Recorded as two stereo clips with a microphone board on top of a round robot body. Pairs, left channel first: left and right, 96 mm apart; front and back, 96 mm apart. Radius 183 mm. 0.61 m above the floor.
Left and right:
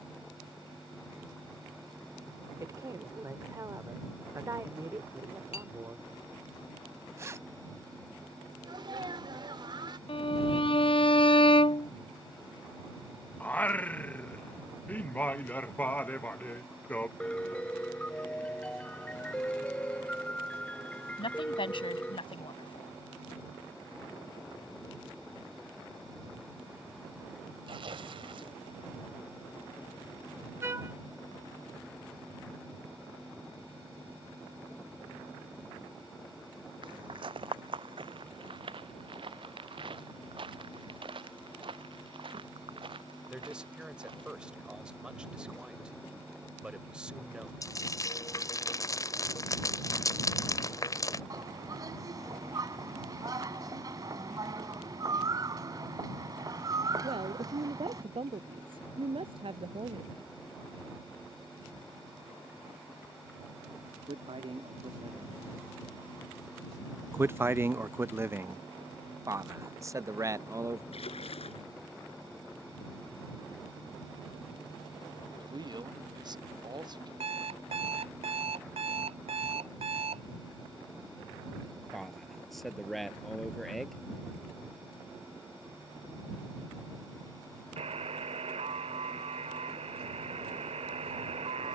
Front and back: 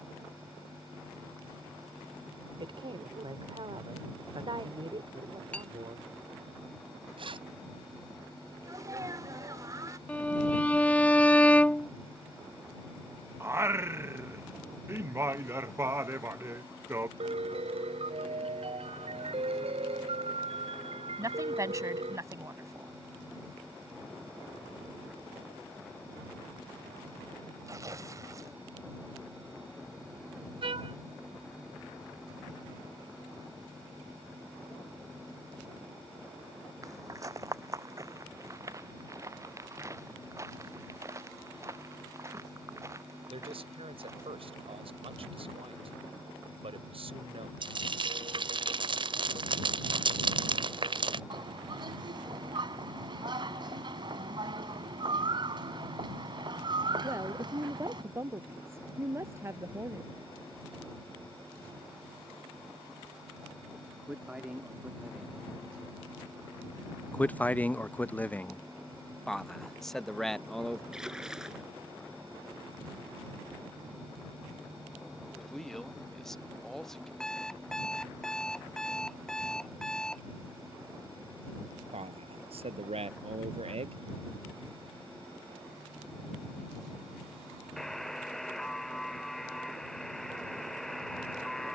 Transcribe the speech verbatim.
The case was, however, cited in the Hamburg. Arr! In meiner Badewanne. Stop. Nothing ventured, nothing wonderful. Their disappearance at first caused much disquiet, but it was soon known. Well, if you invite the bumblebees, you must have the hornet. Quit fighting or quit living. Quit fighting or quit living. Father, said the rat all over. Wheel is altered. Father, said the rat all over egg.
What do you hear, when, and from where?
2.6 s a woman speaking: 145° right
5.5 s a clink: 75° left
7.2 s keys jangling: 150° right
8.6 s a sneeze: 125° right
10.1 s a violin: 75° left
13.4 s singing: 145° left
17.2 s a piano: 170° left
21.2 s a woman speaking: 120° left
27.7 s tearing paper: 125° right
30.6 s a trumpet: 155° right
36.8 s footsteps: 125° right; by 44.3 s 120° right
43.3 s a man speaking: 170° right
47.6 s frying: 145° left
51.3 s a bird: 140° right
57.0 s a woman speaking: 115° right
64.0 s a man speaking: 105° right
67.1 s a man speaking: 55° right
69.3 s a man speaking: 85° right
70.9 s a splash: 95° left
75.4 s a man speaking: 85° right
77.2 s an alarm clock: 85° right
81.9 s a man speaking: straight behind
87.8 s a buzzer: 90° right